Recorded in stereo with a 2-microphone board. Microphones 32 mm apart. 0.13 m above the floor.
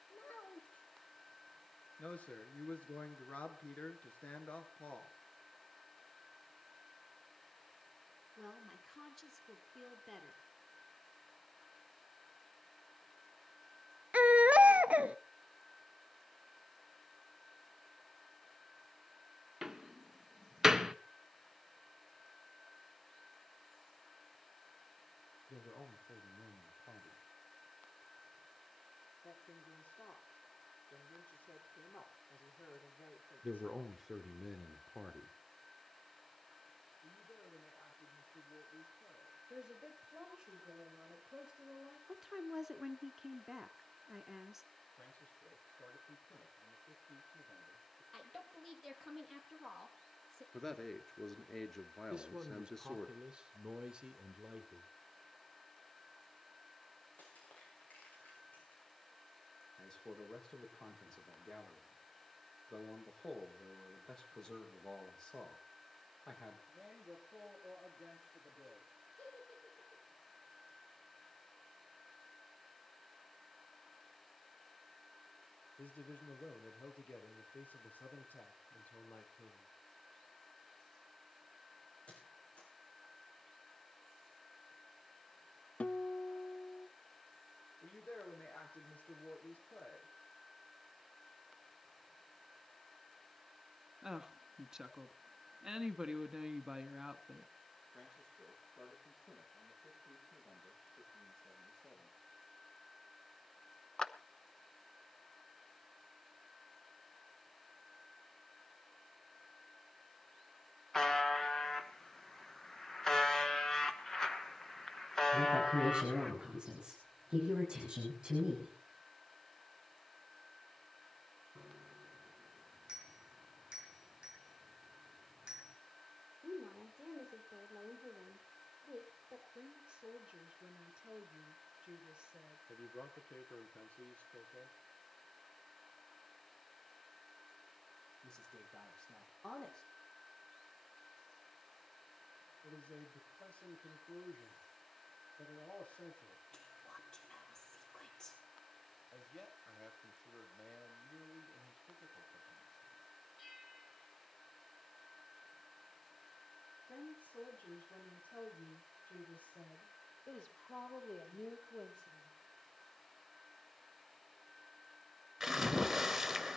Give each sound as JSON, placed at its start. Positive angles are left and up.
{"t": 0.1, "sound": "a child speaking", "side_deg": 75, "distance_m": 2.5}
{"t": 2.0, "sound": "a man speaking", "side_deg": 45, "distance_m": 2.0}
{"t": 8.4, "sound": "a woman speaking", "side_deg": 5, "distance_m": 2.0}
{"t": 14.1, "sound": "a baby crying", "side_deg": -50, "distance_m": 0.6}
{"t": 19.6, "sound": "a door slam", "side_deg": -15, "distance_m": 0.9}
{"t": 25.5, "sound": "a man speaking", "side_deg": 60, "distance_m": 3.0}
{"t": 29.2, "sound": "a woman speaking", "side_deg": 65, "distance_m": 5.0}
{"t": 33.4, "sound": "a man speaking", "side_deg": -5, "distance_m": 1.5}
{"t": 37.0, "sound": "a woman speaking", "side_deg": 65, "distance_m": 4.0}
{"t": 39.5, "sound": "a woman speaking", "side_deg": -25, "distance_m": 3.0}
{"t": 42.1, "sound": "a woman speaking", "side_deg": -10, "distance_m": 1.2}
{"t": 45.0, "sound": "a man speaking", "side_deg": 60, "distance_m": 5.0}
{"t": 48.1, "sound": "a woman speaking", "side_deg": 0, "distance_m": 4.5}
{"t": 50.5, "sound": "a man speaking", "side_deg": 10, "distance_m": 1.6}
{"t": 52.1, "sound": "a man speaking", "side_deg": -30, "distance_m": 1.2}
{"t": 57.2, "sound": "crushing", "side_deg": 55, "distance_m": 8.5}
{"t": 59.8, "sound": "a man speaking", "side_deg": 10, "distance_m": 5.5}
{"t": 66.7, "sound": "a man speaking", "side_deg": -5, "distance_m": 5.0}
{"t": 69.2, "sound": "a giggle", "side_deg": 60, "distance_m": 9.5}
{"t": 75.8, "sound": "a man speaking", "side_deg": 60, "distance_m": 4.0}
{"t": 82.1, "sound": "a squeak", "side_deg": 40, "distance_m": 7.0}
{"t": 85.8, "sound": "a guitar", "side_deg": 40, "distance_m": 0.6}
{"t": 87.8, "sound": "a woman speaking", "side_deg": 55, "distance_m": 5.5}
{"t": 94.0, "sound": "a woman speaking", "side_deg": -20, "distance_m": 1.1}
{"t": 97.9, "sound": "a man speaking", "side_deg": 15, "distance_m": 8.5}
{"t": 104.0, "sound": "a clap", "side_deg": 20, "distance_m": 0.9}
{"t": 110.9, "sound": "a buzzer", "side_deg": 15, "distance_m": 1.6}
{"t": 115.3, "sound": "a woman speaking", "side_deg": -25, "distance_m": 6.5}
{"t": 121.5, "sound": "a bicycle bell", "side_deg": -35, "distance_m": 4.0}
{"t": 126.4, "sound": "a woman speaking", "side_deg": -20, "distance_m": 4.5}
{"t": 129.6, "sound": "a woman speaking", "side_deg": -35, "distance_m": 2.0}
{"t": 132.7, "sound": "a man speaking", "side_deg": 40, "distance_m": 2.0}
{"t": 138.2, "sound": "a man speaking", "side_deg": 15, "distance_m": 5.5}
{"t": 142.6, "sound": "a man speaking", "side_deg": 40, "distance_m": 6.0}
{"t": 146.5, "sound": "whispering", "side_deg": 25, "distance_m": 3.0}
{"t": 149.1, "sound": "a man speaking", "side_deg": 15, "distance_m": 3.5}
{"t": 153.4, "sound": "a bell", "side_deg": 0, "distance_m": 5.0}
{"t": 156.9, "sound": "a woman speaking", "side_deg": 60, "distance_m": 6.5}
{"t": 160.3, "sound": "a woman speaking", "side_deg": 35, "distance_m": 4.0}
{"t": 165.4, "sound": "a splash", "side_deg": -10, "distance_m": 1.7}